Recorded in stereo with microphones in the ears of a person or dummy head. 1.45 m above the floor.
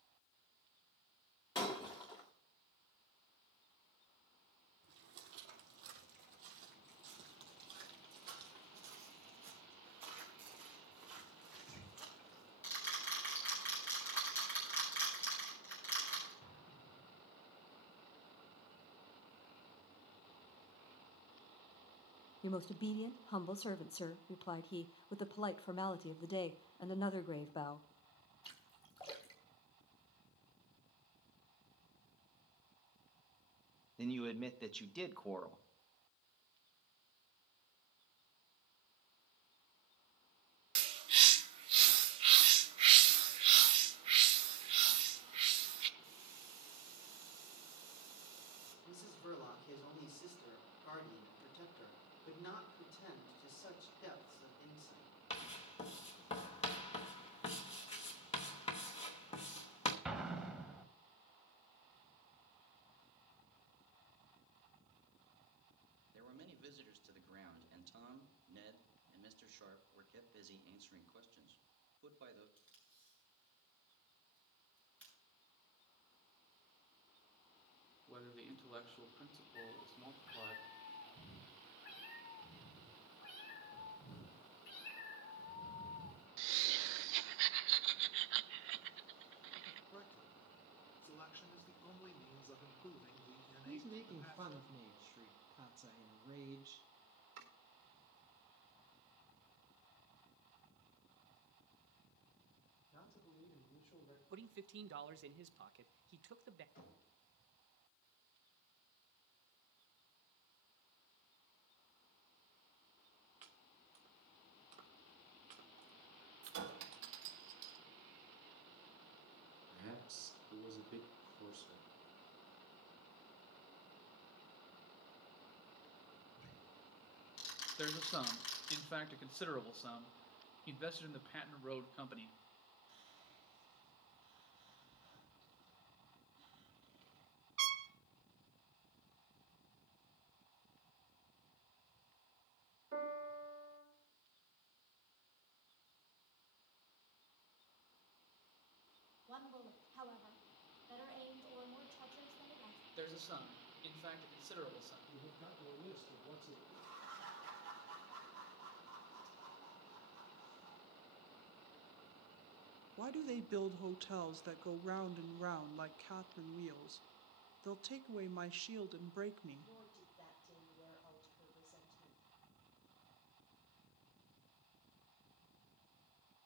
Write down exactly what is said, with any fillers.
Your most obedient, humble servant, sir, replied he, with the polite formality of the day, and another grave bow. Then you admit that you did quarrel. Missus Verloc has only a sister, guardian, protector, could not pretend to such depths of insight. There were many visitors to the ground, and Tom, Ned, and Mister Sharp were kept busy answering questions put by the whether the intellectual principle is multiplied. Selection is the only means of improving the innate. He's making fun of me, shrieked Katza in rage. Not to believe in mutual recognition. Putting fifteen dollars in his pocket, he took the bag. Perhaps it was a bit coarser. There's a sum, in fact a considerable sum, invested in the Patton Road Company. One bullet, however, better aimed or more treacherous than the rest. There's a sum, in fact a considerable sum. You have gotten a list of what's it. Why do they build hotels that go round and round like Catherine wheels? They'll take away my shield and break me. Nor did that day wear out her resentment.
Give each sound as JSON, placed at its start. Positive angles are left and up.
{"t": 1.6, "sound": "breaking glass", "side_deg": 25, "distance_m": 1.4}
{"t": 4.8, "sound": "footsteps", "side_deg": -55, "distance_m": 2.5}
{"t": 11.7, "sound": "ticking", "side_deg": 10, "distance_m": 8.0}
{"t": 16.4, "sound": "an explosion", "side_deg": 40, "distance_m": 6.0}
{"t": 22.4, "sound": "a woman speaking", "side_deg": 30, "distance_m": 0.5}
{"t": 28.4, "sound": "a splash", "side_deg": 30, "distance_m": 1.4}
{"t": 34.0, "sound": "a man speaking", "side_deg": 5, "distance_m": 0.6}
{"t": 40.8, "sound": "a bird", "side_deg": -35, "distance_m": 0.7}
{"t": 46.0, "sound": "a running tap", "side_deg": -20, "distance_m": 4.5}
{"t": 48.8, "sound": "a man speaking", "side_deg": 55, "distance_m": 5.5}
{"t": 55.3, "sound": "writing", "side_deg": 35, "distance_m": 1.0}
{"t": 60.0, "sound": "an explosion", "side_deg": 0, "distance_m": 1.2}
{"t": 66.1, "sound": "a man speaking", "side_deg": -60, "distance_m": 2.0}
{"t": 72.6, "sound": "tape being pulled", "side_deg": 5, "distance_m": 8.5}
{"t": 78.1, "sound": "a man speaking", "side_deg": 0, "distance_m": 2.0}
{"t": 79.5, "sound": "a cat meowing", "side_deg": 60, "distance_m": 4.0}
{"t": 86.4, "sound": "laughter", "side_deg": -70, "distance_m": 0.6}
{"t": 89.9, "sound": "a man speaking", "side_deg": 10, "distance_m": 1.8}
{"t": 93.7, "sound": "a woman speaking", "side_deg": -25, "distance_m": 1.1}
{"t": 97.4, "sound": "chopping", "side_deg": -65, "distance_m": 3.5}
{"t": 102.9, "sound": "a man speaking", "side_deg": 35, "distance_m": 6.0}
{"t": 104.3, "sound": "a man speaking", "side_deg": -60, "distance_m": 0.6}
{"t": 106.8, "sound": "knocking", "side_deg": 45, "distance_m": 5.5}
{"t": 113.4, "sound": "chopping", "side_deg": -45, "distance_m": 1.8}
{"t": 116.4, "sound": "a clink", "side_deg": -70, "distance_m": 1.8}
{"t": 119.7, "sound": "a man speaking", "side_deg": -80, "distance_m": 3.5}
{"t": 126.4, "sound": "ticking", "side_deg": 70, "distance_m": 3.5}
{"t": 127.8, "sound": "a man speaking", "side_deg": 5, "distance_m": 1.1}
{"t": 132.9, "sound": "whispering", "side_deg": -35, "distance_m": 4.5}
{"t": 137.6, "sound": "a trumpet", "side_deg": -75, "distance_m": 0.7}
{"t": 142.9, "sound": "a piano", "side_deg": -40, "distance_m": 3.5}
{"t": 149.3, "sound": "a woman speaking", "side_deg": -15, "distance_m": 4.5}
{"t": 153.0, "sound": "a man speaking", "side_deg": -25, "distance_m": 2.5}
{"t": 155.1, "sound": "a man speaking", "side_deg": -20, "distance_m": 4.0}
{"t": 156.7, "sound": "laughter", "side_deg": -65, "distance_m": 3.0}
{"t": 163.0, "sound": "a woman speaking", "side_deg": -65, "distance_m": 0.6}
{"t": 169.6, "sound": "a woman speaking", "side_deg": 25, "distance_m": 5.0}